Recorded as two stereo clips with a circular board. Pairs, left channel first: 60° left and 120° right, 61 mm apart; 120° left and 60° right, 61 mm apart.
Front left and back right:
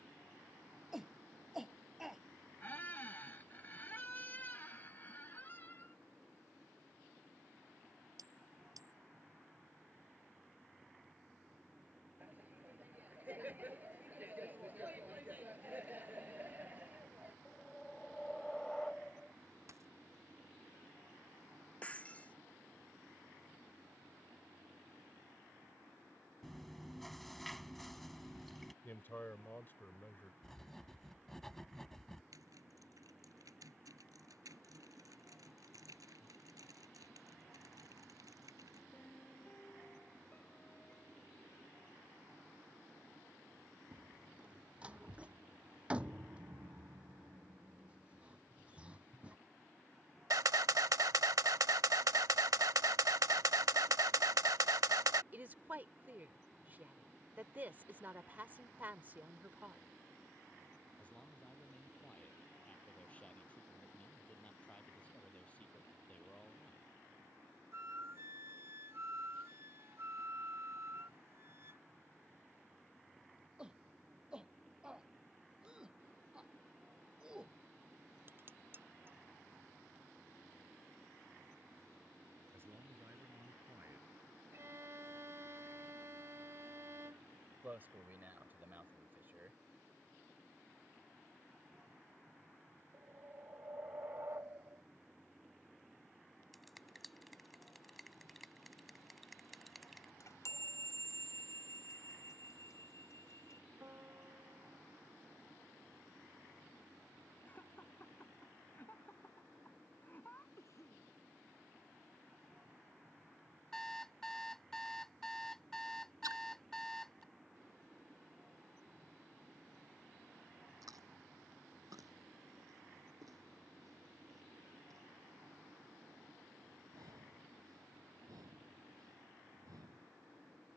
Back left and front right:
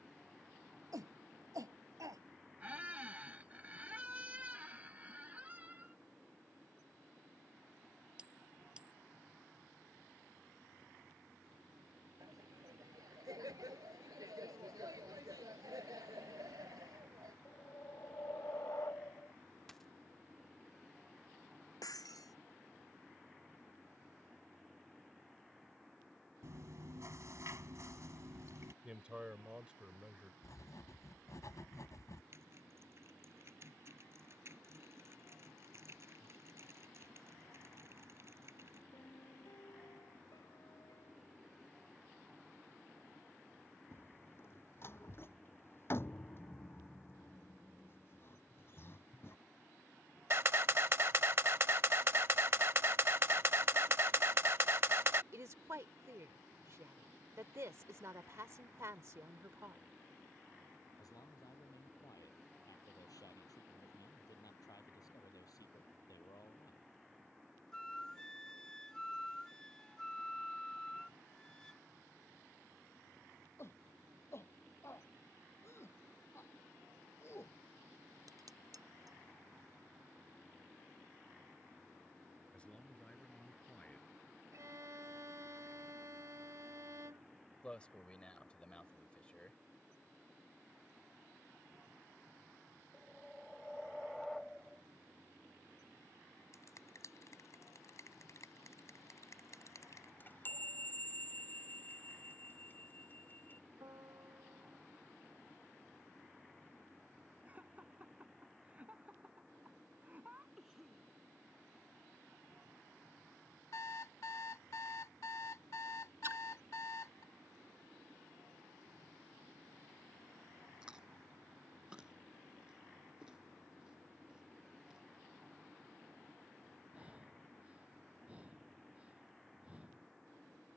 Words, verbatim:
The entire monster measured. It is quite clear, she added, that this is not a passing fancy on her part. As long as I remained quiet after their shabby treatment of me and did not try to discover their secret, they were all right. As long as I remained quiet. Close were we now to the mouth of the fissure.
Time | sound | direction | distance
0.9 | a shout | 35° right | ?
2.6 | a squeak | 5° left | ?
8.2 | a bell | 135° right | ?
12.2 | laughter | 60° right | ?
17.4 | a whoosh | 140° left | ?
19.7 | a dropped coin | 155° right | ?
21.8 | breaking glass | 130° left | ?
26.4 | chewing | 25° right | ?
28.8 | a man speaking | 10° left | ?
30.4 | writing | 145° left | ?
32.3 | typing on a keyboard | 100° right | ?
38.9 | a piano | 125° left | ?
43.9 | a door slam | 170° left | ?
50.3 | a camera shutter | 105° right | ?
55.3 | a woman speaking | 70° right | ?
61.0 | a man speaking | 130° left | ?
67.7 | a flute | 160° right | ?
73.6 | a shout | 165° left | ?
78.3 | dishes clattering | 70° right | ?
82.5 | a man speaking | 170° right | ?
84.5 | a violin | 85° right | ?
87.6 | a man speaking | 170° right | ?
92.9 | a whoosh | 155° right | ?
96.5 | a finger snap | 150° left | ?
100.2 | a chime | 70° left | ?
103.8 | a piano | 75° right | ?
107.5 | laughter | 5° left | ?
110.6 | a cough | 25° left | ?
113.7 | an alarm clock | 140° left | ?
116.2 | a splash | 110° right | ?
120.8 | chewing | 135° right | ?
126.9 | breathing | 130° right | ?